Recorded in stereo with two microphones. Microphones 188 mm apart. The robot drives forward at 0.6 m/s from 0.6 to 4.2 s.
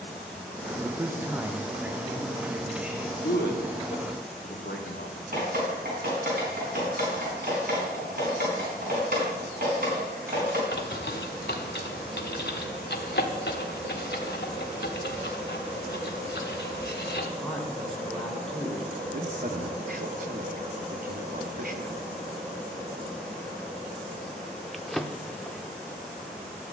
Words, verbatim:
For the first time, activity is good for breaking up. Time has a black hole inside the shortcoming of the chemical fission.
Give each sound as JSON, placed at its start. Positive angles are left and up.
{"t": 0.8, "sound": "a man speaking", "side_deg": -15, "distance_m": 0.5}
{"t": 3.2, "sound": "a man speaking", "side_deg": 65, "distance_m": 1.9}
{"t": 5.3, "sound": "dripping", "side_deg": -55, "distance_m": 4.0}
{"t": 10.7, "sound": "a bird", "side_deg": 70, "distance_m": 1.2}
{"t": 17.4, "sound": "a man speaking", "side_deg": 5, "distance_m": 3.0}
{"t": 19.1, "sound": "a man speaking", "side_deg": -50, "distance_m": 1.2}
{"t": 24.7, "sound": "a drawer", "side_deg": 0, "distance_m": 0.6}